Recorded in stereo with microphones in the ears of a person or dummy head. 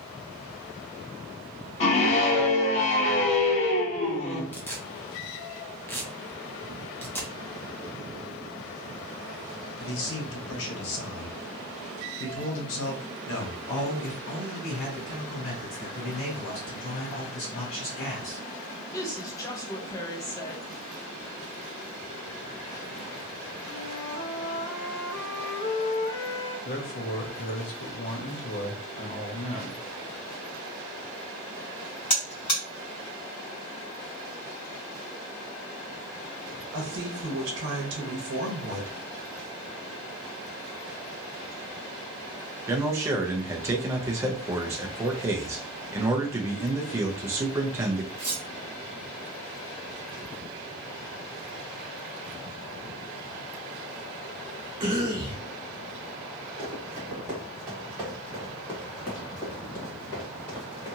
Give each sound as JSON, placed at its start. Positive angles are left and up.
{"t": 1.8, "sound": "a scream", "side_deg": 40, "distance_m": 0.9}
{"t": 4.5, "sound": "tearing paper", "side_deg": 10, "distance_m": 0.5}
{"t": 9.8, "sound": "a man speaking", "side_deg": 75, "distance_m": 1.3}
{"t": 13.7, "sound": "a man speaking", "side_deg": 50, "distance_m": 1.5}
{"t": 18.9, "sound": "a woman speaking", "side_deg": 15, "distance_m": 0.6}
{"t": 23.7, "sound": "a flute", "side_deg": 65, "distance_m": 1.4}
{"t": 26.6, "sound": "a man speaking", "side_deg": 45, "distance_m": 0.8}
{"t": 32.1, "sound": "a buzzer", "side_deg": 30, "distance_m": 1.6}
{"t": 36.7, "sound": "a woman speaking", "side_deg": -60, "distance_m": 1.0}
{"t": 42.7, "sound": "a man speaking", "side_deg": -15, "distance_m": 0.6}
{"t": 48.2, "sound": "cutlery clinking", "side_deg": -15, "distance_m": 0.9}
{"t": 54.8, "sound": "a cough", "side_deg": -25, "distance_m": 1.2}
{"t": 56.6, "sound": "running footsteps", "side_deg": -25, "distance_m": 1.8}